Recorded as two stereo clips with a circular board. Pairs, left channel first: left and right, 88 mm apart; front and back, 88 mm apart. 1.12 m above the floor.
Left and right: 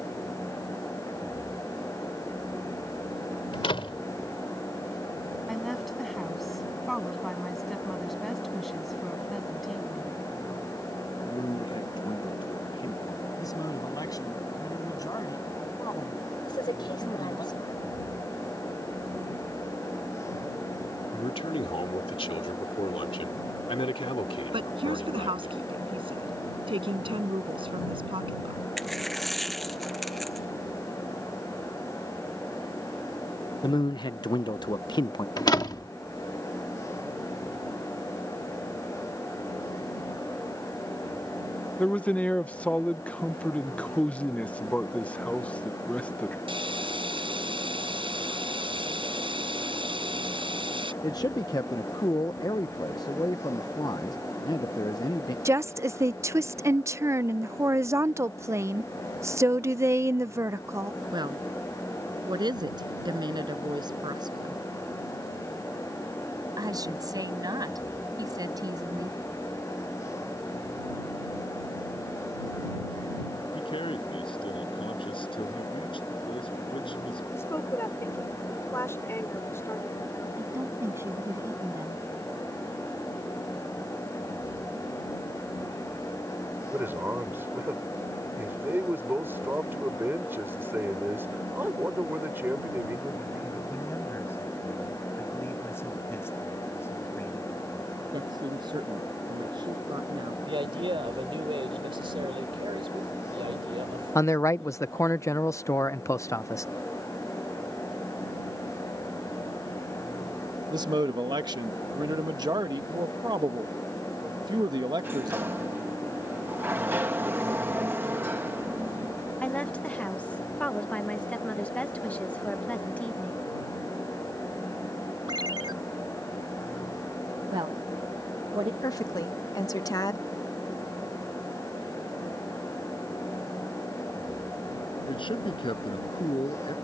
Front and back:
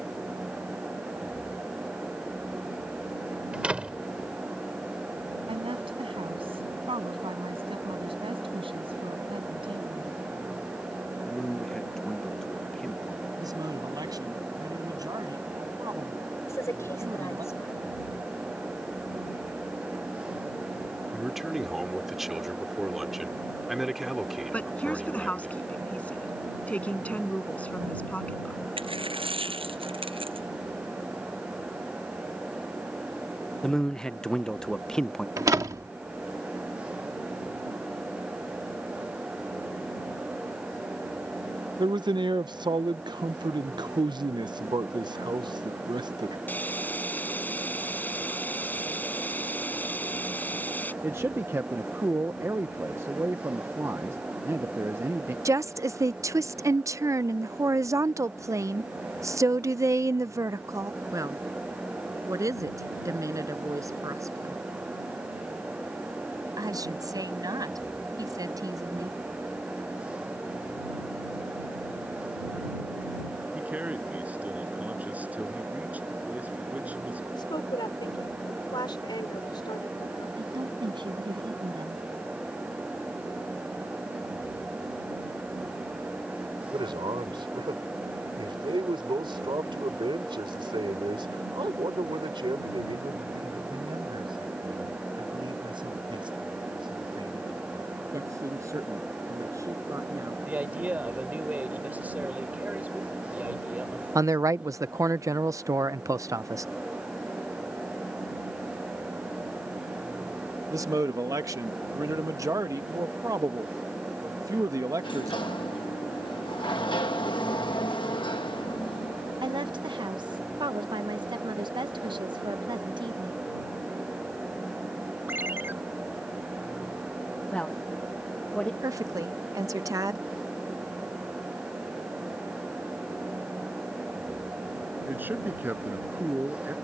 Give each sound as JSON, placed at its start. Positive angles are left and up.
{"t": 3.5, "sound": "a door slam", "azimuth_deg": 105}
{"t": 5.5, "sound": "a woman speaking", "azimuth_deg": 180}
{"t": 11.3, "sound": "a man speaking", "azimuth_deg": 80}
{"t": 13.4, "sound": "a man speaking", "azimuth_deg": 135}
{"t": 16.4, "sound": "a woman speaking", "azimuth_deg": 60}
{"t": 21.1, "sound": "a man speaking", "azimuth_deg": 95}
{"t": 24.5, "sound": "a woman speaking", "azimuth_deg": -75}
{"t": 28.8, "sound": "a dropped coin", "azimuth_deg": 180}
{"t": 33.6, "sound": "a man speaking", "azimuth_deg": 80}
{"t": 35.4, "sound": "a door slam", "azimuth_deg": 130}
{"t": 41.8, "sound": "a man speaking", "azimuth_deg": 160}
{"t": 46.5, "sound": "frying", "azimuth_deg": -70}
{"t": 51.0, "sound": "a man speaking", "azimuth_deg": 120}
{"t": 55.5, "sound": "a woman speaking", "azimuth_deg": -140}
{"t": 61.1, "sound": "a woman speaking", "azimuth_deg": -125}
{"t": 66.6, "sound": "a woman speaking", "azimuth_deg": -135}
{"t": 73.5, "sound": "a man speaking", "azimuth_deg": 105}
{"t": 77.3, "sound": "a woman speaking", "azimuth_deg": 30}
{"t": 80.4, "sound": "a woman speaking", "azimuth_deg": -150}
{"t": 86.7, "sound": "a man speaking", "azimuth_deg": -155}
{"t": 93.7, "sound": "a man speaking", "azimuth_deg": 150}
{"t": 98.1, "sound": "a man speaking", "azimuth_deg": -125}
{"t": 100.5, "sound": "a man speaking", "azimuth_deg": -110}
{"t": 104.2, "sound": "a man speaking", "azimuth_deg": 135}
{"t": 110.7, "sound": "a man speaking", "azimuth_deg": -130}
{"t": 115.0, "sound": "a sliding door", "azimuth_deg": -25}
{"t": 119.4, "sound": "a woman speaking", "azimuth_deg": 160}
{"t": 125.3, "sound": "a ringtone", "azimuth_deg": -115}
{"t": 127.5, "sound": "a woman speaking", "azimuth_deg": -75}
{"t": 128.8, "sound": "a woman speaking", "azimuth_deg": 130}
{"t": 135.1, "sound": "a man speaking", "azimuth_deg": 110}